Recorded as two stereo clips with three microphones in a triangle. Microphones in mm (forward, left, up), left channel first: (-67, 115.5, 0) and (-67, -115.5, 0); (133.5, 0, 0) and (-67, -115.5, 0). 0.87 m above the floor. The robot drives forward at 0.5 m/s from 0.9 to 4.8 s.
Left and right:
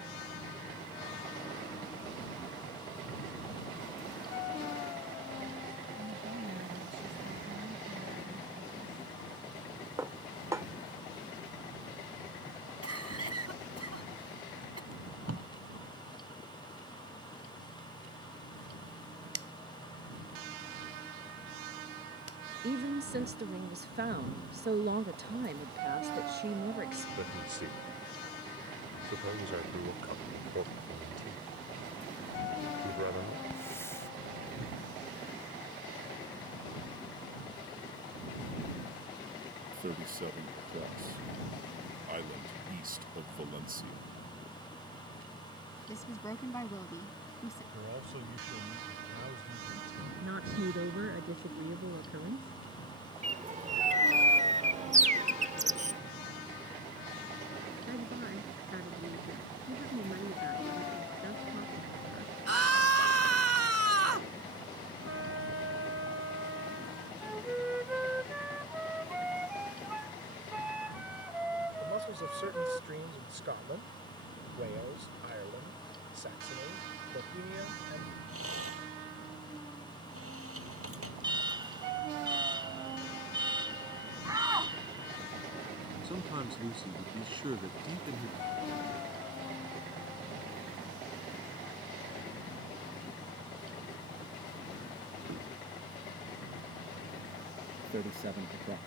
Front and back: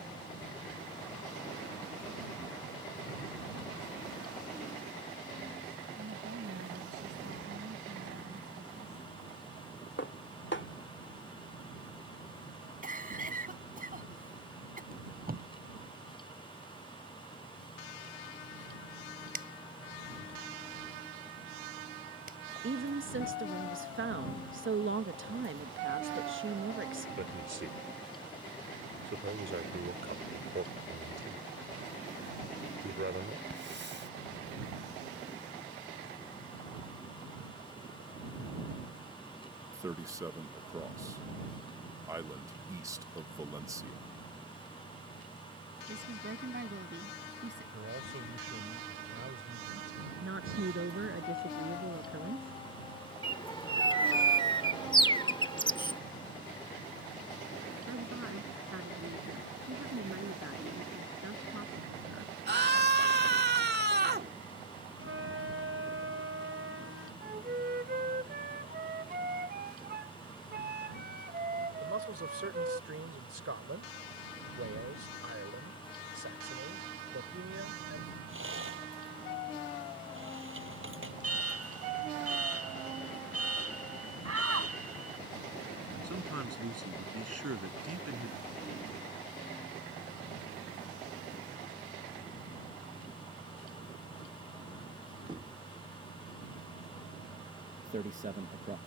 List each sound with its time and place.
6.0 s a woman speaking: 130° right
10.0 s dishes clattering: 15° right
12.8 s a cough: 95° right
14.9 s tape being pulled: 95° right
19.3 s a finger snap: 95° right
22.6 s a woman speaking: 130° right
27.2 s a man speaking: 110° right
33.5 s a hiss: 170° left
39.7 s a man speaking: 80° right
45.9 s a woman speaking: 170° left
47.7 s a man speaking: 120° right
50.2 s a woman speaking: 120° right
53.2 s a bird: 40° right
57.9 s a woman speaking: 135° right
62.5 s a scream: 100° right
65.0 s a flute: 120° right
67.2 s a flute: 175° right
71.8 s a man speaking: 130° right
78.3 s a rattle: 115° right
81.2 s an alarm: 165° right
84.2 s a shout: 165° right
86.0 s a man speaking: 160° right
95.3 s knocking: 80° right
97.8 s a man speaking: 115° right